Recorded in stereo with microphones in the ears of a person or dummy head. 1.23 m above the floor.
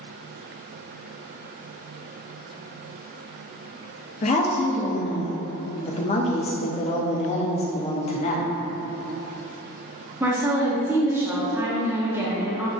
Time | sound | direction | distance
4.2 | a woman speaking | 30° left (ahead or behind) | 0.5 m
10.2 | a woman speaking | 10° right (ahead or behind) | 0.5 m